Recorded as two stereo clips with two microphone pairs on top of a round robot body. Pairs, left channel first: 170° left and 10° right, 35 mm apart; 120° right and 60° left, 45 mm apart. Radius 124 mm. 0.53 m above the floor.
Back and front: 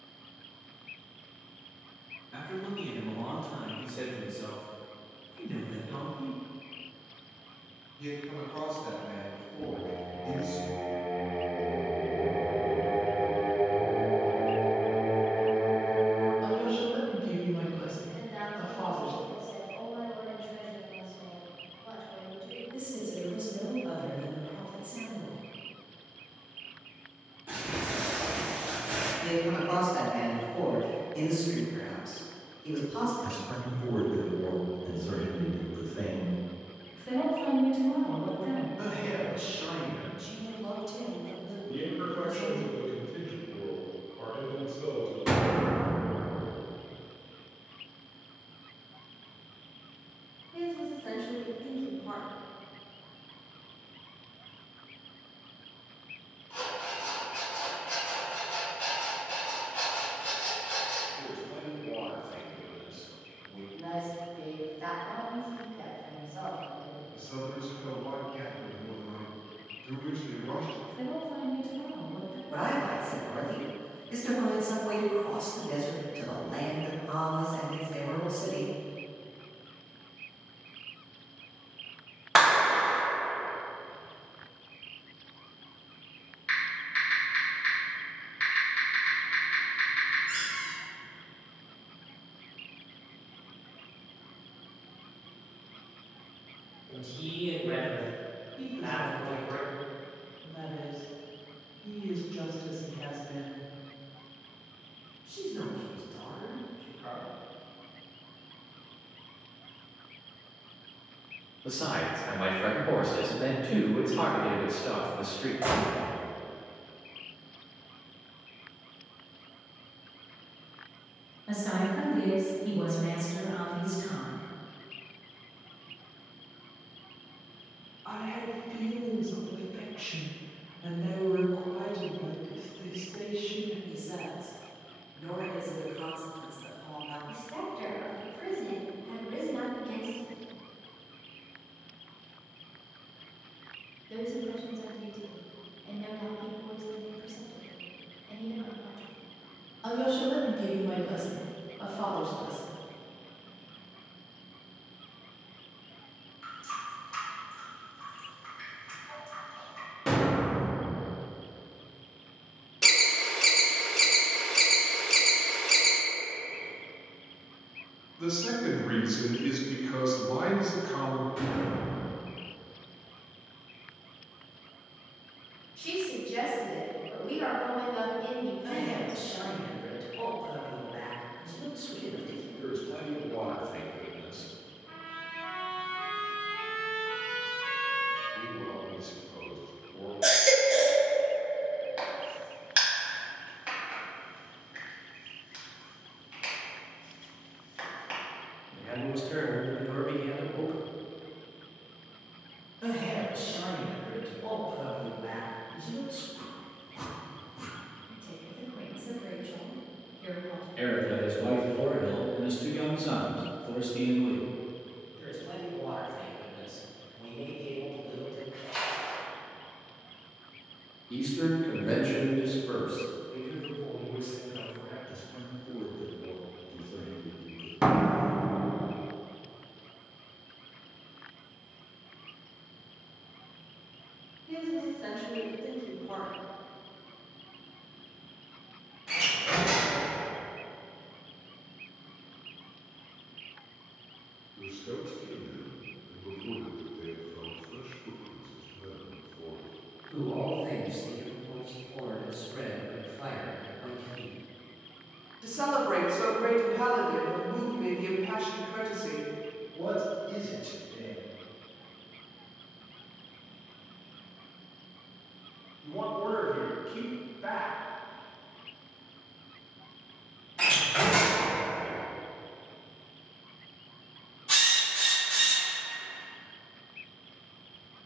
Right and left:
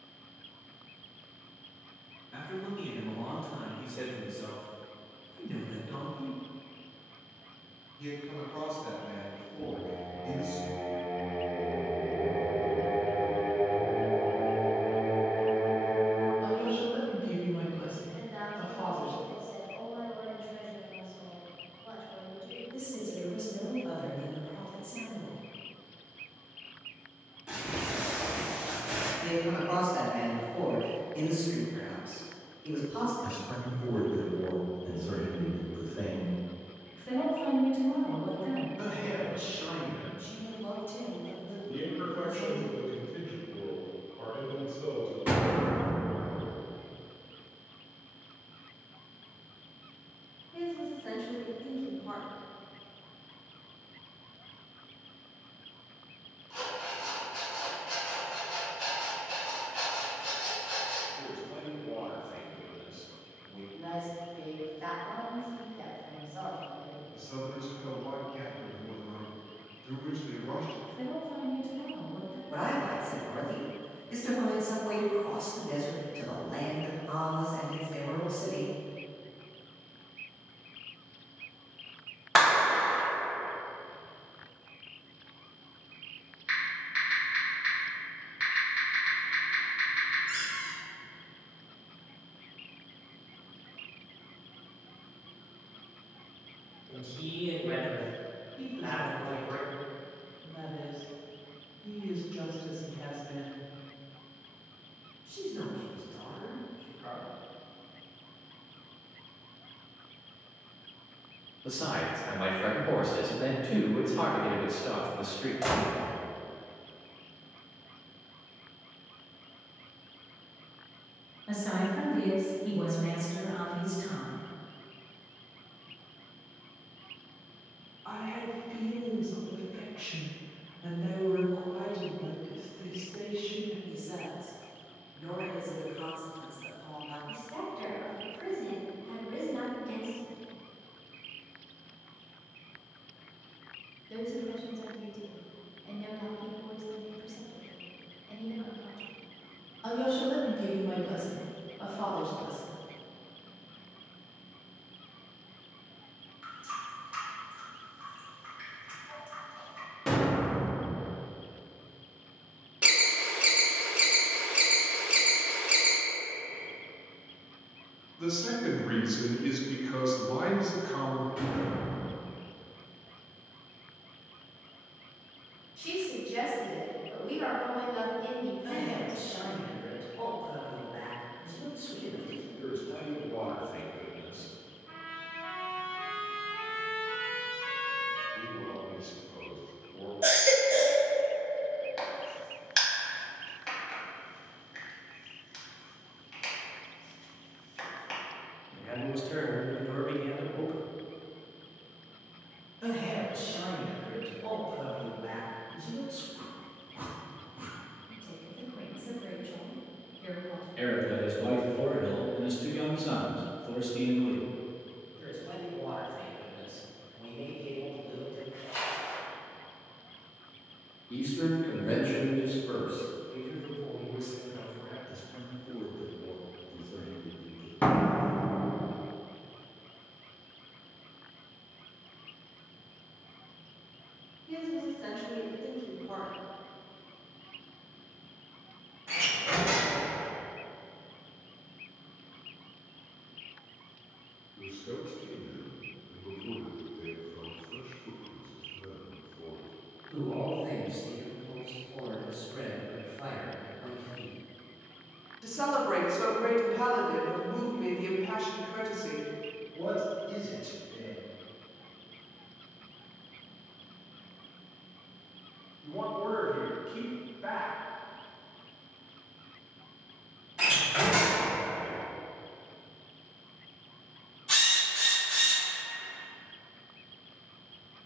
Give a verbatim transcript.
After looking at him a long time, he said to himself, I know that donkey. He had come across that man before in a swamp. Alyosha, let me give you my blessing. And A after that, father's Jacob said, All my Lord and treasure you must make. What will you do? This visitor was no other than the prophet Samuel. He had come across that man before in the street, perhaps. He was positive. I struck a chord with the dwarf, and Sir Henry did the same. If they won't find me tomorrow, what then? Her hair was shinier. She had loved him from the The day he was imperfections of the young. contingent world are in themselves no. His was essentially a thinking partner. There's plenty of water, thank goodness. We Nice big fat ones he kept for himself, likely. The Southerners cut a wide gap in the northern army, through which they rushed. If they won't find me tomorrow, what then? What I'd like, said Dorothy, is to find some way to cross the desert to the land of Oz and its Emerald City. He in red hood. He is That looked like Britain. That is, he is just as he has been. She's no king's daughter, she cried. Besides, I might frighten horses, and then, too, it's hard to get a good start from the street. Aside from this, he was master of his time. I had feelings of affection, and they were requited by detestation, he says. Nor is it a consequence that Paul Mal- The specter of the prison had risen up against him. Those impressions are dear to him, and no doubt he hoards them imperceptibly, and even unconsciously. Alyosha, let me give you my blessing. A father's blessing. The second reason is because light is a common. She suggested it, but we are growing up Her hair was independent. shiny and ripped all put up a little back, and she looked sweet enough to keep. There's plenty of water, thank goodness. Who well we supposed, or The handle was turned, and the door began to open. Her hair was shiny and ripped all put up a little back, and she looked sweet. Take with a grace of Rachel, your wife. Eric led his wife Thorhild and his two young sons, Thorstein and Lee. There is plenty of water, thank goodness, and we may be able to live until Eastern Convention dispersed. We could have avoided whistling it out forever. I struck a chord with the dwarf, and Sir Henry did the. His was essentially a thinking partner. The scouts came here and reported that they had found fresh footprints of men in the forest. Through all things, secret reports poured and spread like fire at white heat. To celebrate so great a paladin have moved me the impassioned courtesy. What is it, then? We want order here. Keep back.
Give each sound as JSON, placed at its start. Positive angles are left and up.
{"t": 2.3, "sound": "a man speaking", "azimuth_deg": 160, "distance_m": 1.8}
{"t": 8.0, "sound": "a man speaking", "azimuth_deg": 105, "distance_m": 0.9}
{"t": 9.6, "sound": "singing", "azimuth_deg": 125, "distance_m": 1.1}
{"t": 16.4, "sound": "a woman speaking", "azimuth_deg": -175, "distance_m": 1.0}
{"t": 18.1, "sound": "a woman speaking", "azimuth_deg": 80, "distance_m": 1.8}
{"t": 22.7, "sound": "a woman speaking", "azimuth_deg": -30, "distance_m": 0.9}
{"t": 27.5, "sound": "crumpling", "azimuth_deg": 5, "distance_m": 1.1}
{"t": 29.2, "sound": "a man speaking", "azimuth_deg": 90, "distance_m": 1.3}
{"t": 33.2, "sound": "a man speaking", "azimuth_deg": 85, "distance_m": 1.6}
{"t": 37.0, "sound": "a woman speaking", "azimuth_deg": -175, "distance_m": 1.1}
{"t": 38.8, "sound": "a man speaking", "azimuth_deg": 40, "distance_m": 1.3}
{"t": 40.2, "sound": "a woman speaking", "azimuth_deg": -100, "distance_m": 0.8}
{"t": 41.7, "sound": "a man speaking", "azimuth_deg": 80, "distance_m": 2.0}
{"t": 45.3, "sound": "an explosion", "azimuth_deg": 75, "distance_m": 1.9}
{"t": 50.5, "sound": "a woman speaking", "azimuth_deg": 170, "distance_m": 1.1}
{"t": 56.5, "sound": "an alarm clock", "azimuth_deg": 140, "distance_m": 1.1}
{"t": 61.2, "sound": "a man speaking", "azimuth_deg": 80, "distance_m": 0.8}
{"t": 63.7, "sound": "a woman speaking", "azimuth_deg": 25, "distance_m": 1.2}
{"t": 67.1, "sound": "a man speaking", "azimuth_deg": 135, "distance_m": 1.4}
{"t": 70.8, "sound": "a woman speaking", "azimuth_deg": 170, "distance_m": 1.3}
{"t": 72.5, "sound": "a man speaking", "azimuth_deg": 150, "distance_m": 1.4}
{"t": 82.3, "sound": "a clap", "azimuth_deg": 80, "distance_m": 1.0}
{"t": 86.5, "sound": "typing on a keyboard", "azimuth_deg": 115, "distance_m": 1.2}
{"t": 90.3, "sound": "a squeak", "azimuth_deg": -160, "distance_m": 0.6}
{"t": 96.9, "sound": "a man speaking", "azimuth_deg": 75, "distance_m": 1.5}
{"t": 98.6, "sound": "a woman speaking", "azimuth_deg": 100, "distance_m": 1.2}
{"t": 105.2, "sound": "a man speaking", "azimuth_deg": 55, "distance_m": 1.4}
{"t": 111.6, "sound": "a man speaking", "azimuth_deg": 125, "distance_m": 1.2}
{"t": 115.6, "sound": "a gunshot", "azimuth_deg": -10, "distance_m": 0.7}
{"t": 121.5, "sound": "a woman speaking", "azimuth_deg": 115, "distance_m": 0.9}
{"t": 128.1, "sound": "a woman speaking", "azimuth_deg": 110, "distance_m": 1.7}
{"t": 133.9, "sound": "a woman speaking", "azimuth_deg": 70, "distance_m": 1.7}
{"t": 137.3, "sound": "a woman speaking", "azimuth_deg": 70, "distance_m": 1.9}
{"t": 144.1, "sound": "a woman speaking", "azimuth_deg": 90, "distance_m": 0.7}
{"t": 149.8, "sound": "a woman speaking", "azimuth_deg": 130, "distance_m": 1.3}
{"t": 156.4, "sound": "a running tap", "azimuth_deg": 110, "distance_m": 1.2}
{"t": 160.1, "sound": "an explosion", "azimuth_deg": 125, "distance_m": 0.8}
{"t": 162.8, "sound": "an alarm", "azimuth_deg": 95, "distance_m": 0.6}
{"t": 168.2, "sound": "a man speaking", "azimuth_deg": 65, "distance_m": 0.7}
{"t": 171.4, "sound": "an explosion", "azimuth_deg": 105, "distance_m": 1.2}
{"t": 175.8, "sound": "a woman speaking", "azimuth_deg": 115, "distance_m": 1.3}
{"t": 178.6, "sound": "a man speaking", "azimuth_deg": -140, "distance_m": 1.0}
{"t": 182.6, "sound": "a man speaking", "azimuth_deg": -165, "distance_m": 0.7}
{"t": 184.9, "sound": "a trumpet", "azimuth_deg": 170, "distance_m": 0.7}
{"t": 188.3, "sound": "a man speaking", "azimuth_deg": 155, "distance_m": 0.6}
{"t": 190.2, "sound": "a baby crying", "azimuth_deg": 65, "distance_m": 0.6}
{"t": 192.0, "sound": "a crack", "azimuth_deg": -15, "distance_m": 1.0}
{"t": 198.7, "sound": "a man speaking", "azimuth_deg": 125, "distance_m": 0.6}
{"t": 202.8, "sound": "a man speaking", "azimuth_deg": 150, "distance_m": 1.4}
{"t": 206.3, "sound": "a whoosh", "azimuth_deg": 70, "distance_m": 0.5}
{"t": 208.1, "sound": "a woman speaking", "azimuth_deg": -50, "distance_m": 0.8}
{"t": 210.8, "sound": "a man speaking", "azimuth_deg": 135, "distance_m": 1.0}
{"t": 215.2, "sound": "a man speaking", "azimuth_deg": 85, "distance_m": 1.3}
{"t": 218.5, "sound": "a splash", "azimuth_deg": -125, "distance_m": 0.9}
{"t": 221.1, "sound": "a man speaking", "azimuth_deg": -160, "distance_m": 0.7}
{"t": 223.3, "sound": "a man speaking", "azimuth_deg": 145, "distance_m": 1.2}
{"t": 225.1, "sound": "a man speaking", "azimuth_deg": 135, "distance_m": 1.3}
{"t": 227.8, "sound": "a door slam", "azimuth_deg": -65, "distance_m": 0.7}
{"t": 234.5, "sound": "a woman speaking", "azimuth_deg": 45, "distance_m": 1.3}
{"t": 239.1, "sound": "a door slam", "azimuth_deg": 65, "distance_m": 1.3}
{"t": 244.6, "sound": "a man speaking", "azimuth_deg": -55, "distance_m": 1.1}
{"t": 250.1, "sound": "a man speaking", "azimuth_deg": 80, "distance_m": 1.8}
{"t": 255.4, "sound": "a woman speaking", "azimuth_deg": 45, "distance_m": 0.8}
{"t": 259.7, "sound": "a man speaking", "azimuth_deg": 20, "distance_m": 1.3}
{"t": 265.8, "sound": "a man speaking", "azimuth_deg": 85, "distance_m": 1.0}
{"t": 270.6, "sound": "a door slam", "azimuth_deg": 115, "distance_m": 1.1}
{"t": 274.5, "sound": "a drill", "azimuth_deg": 140, "distance_m": 1.5}